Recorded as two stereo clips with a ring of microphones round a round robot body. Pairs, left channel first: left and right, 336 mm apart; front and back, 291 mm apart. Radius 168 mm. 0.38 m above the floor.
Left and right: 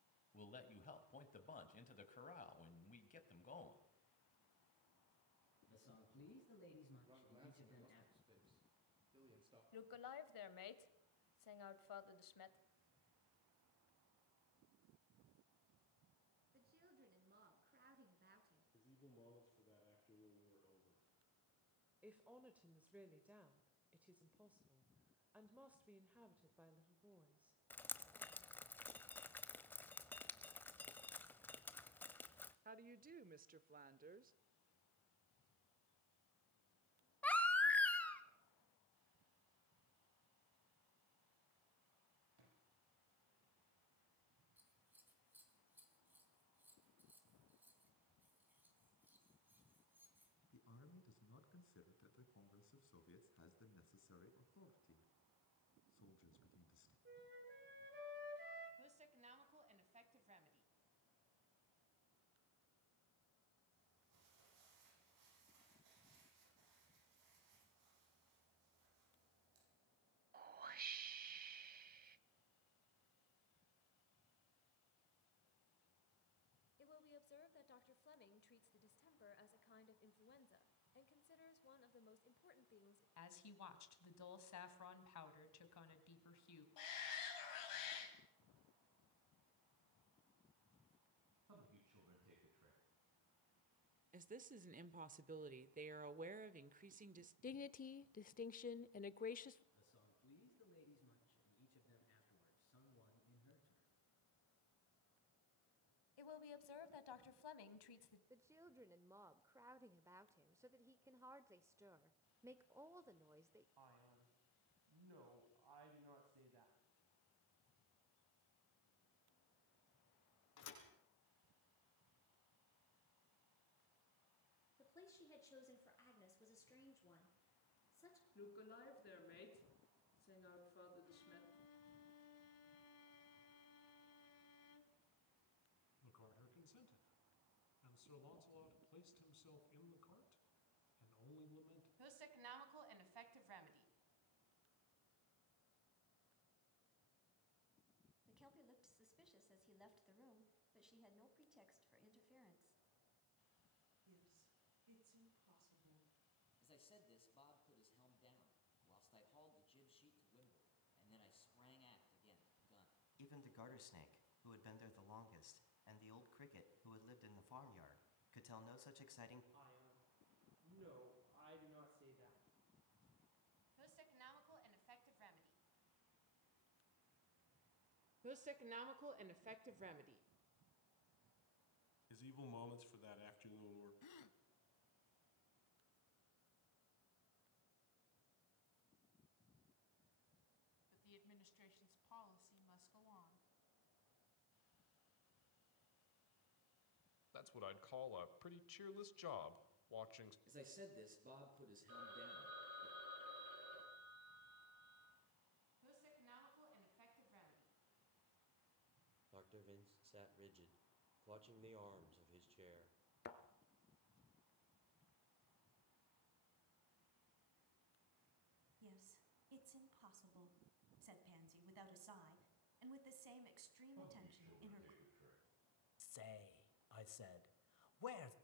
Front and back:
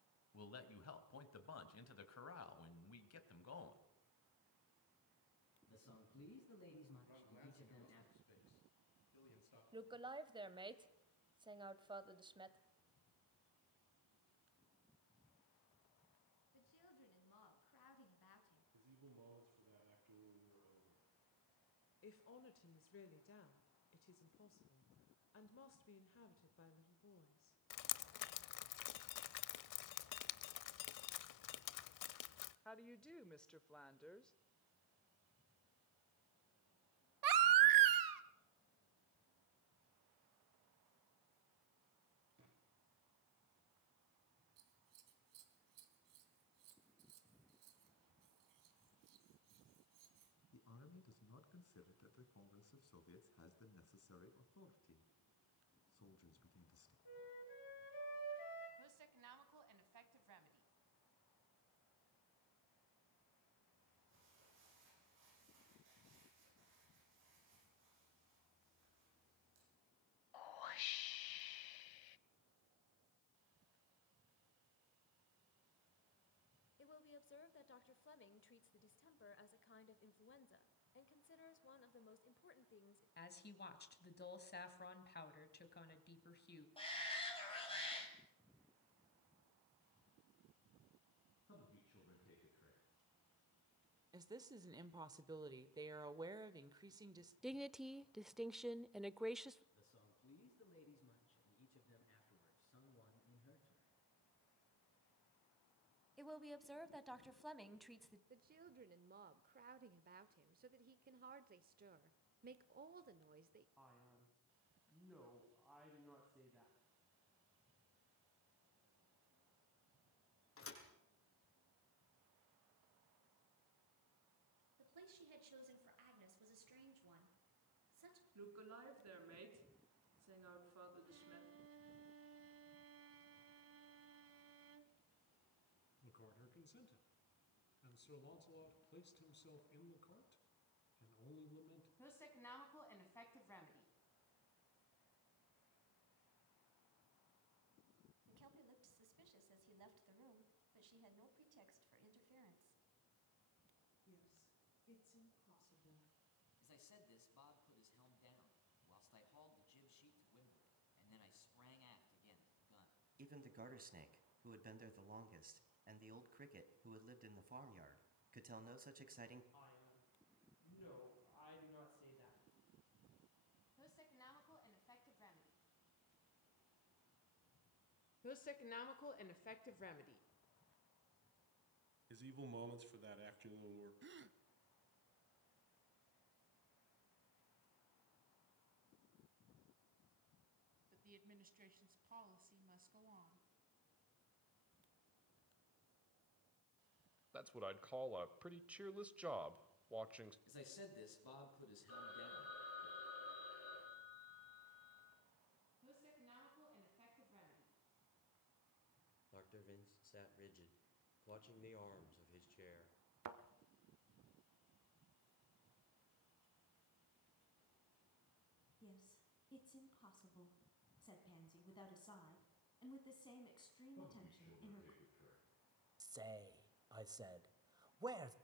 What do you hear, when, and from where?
0.3 s a man speaking: 25° left, 3 m
5.7 s a man speaking: 35° left, 4 m
7.0 s a man speaking: 15° right, 6.5 m
9.7 s a woman speaking: 105° left, 2.0 m
16.5 s a woman speaking: 25° right, 4 m
18.7 s a man speaking: 170° left, 6.5 m
22.0 s a woman speaking: 5° right, 1.5 m
27.7 s dripping: 5° left, 0.8 m
32.6 s a woman speaking: 85° right, 0.9 m
37.2 s a baby crying: 175° left, 1.3 m
42.4 s a drawer: 115° right, 9 m
44.6 s scissors: 175° right, 3 m
50.5 s a man speaking: 35° left, 3.5 m
57.0 s a flute: 30° right, 5 m
58.8 s a woman speaking: 160° right, 2.5 m
63.7 s crumpling: 120° right, 9.5 m
70.3 s a whoosh: 25° right, 0.5 m
76.8 s a woman speaking: 35° left, 1.6 m
83.2 s a woman speaking: 55° left, 3 m
86.8 s a shout: 70° left, 3 m
91.5 s a man speaking: 55° right, 5 m
94.1 s a woman speaking: 120° right, 1.1 m
97.4 s a woman speaking: 95° left, 0.8 m
99.7 s a man speaking: 40° left, 6.5 m
106.2 s a woman speaking: 90° left, 2.5 m
108.3 s a woman speaking: 165° right, 0.9 m
113.8 s a man speaking: 90° right, 3 m
120.6 s a thud: 45° left, 6 m
124.8 s a woman speaking: 170° left, 7 m
128.3 s a woman speaking: 150° left, 5.5 m
131.1 s a violin: 140° left, 1.7 m
136.0 s a man speaking: 50° left, 4.5 m
142.0 s a woman speaking: 85° right, 3.5 m
148.3 s a woman speaking: straight behind, 3.5 m
154.1 s a woman speaking: 60° right, 8.5 m
156.6 s a man speaking: 15° left, 4 m
163.2 s a man speaking: 120° left, 2.5 m
169.5 s a man speaking: 35° right, 8.5 m
173.8 s a woman speaking: 80° right, 3 m
178.2 s a woman speaking: 40° right, 1.1 m
182.1 s a man speaking: 130° left, 2.5 m
184.0 s a gasp: 125° left, 1.2 m
190.9 s a woman speaking: 120° left, 3 m
197.3 s a man speaking: 95° left, 1.5 m
200.5 s a man speaking: 25° right, 5 m
201.9 s a phone ringing: 50° right, 8.5 m
205.8 s a woman speaking: 105° right, 4.5 m
209.3 s a man speaking: 35° right, 1.5 m
213.2 s a thud: 155° left, 1.7 m
218.8 s a woman speaking: 75° right, 3.5 m
224.0 s a man speaking: 65° right, 9.5 m
226.0 s a man speaking: 105° left, 1.9 m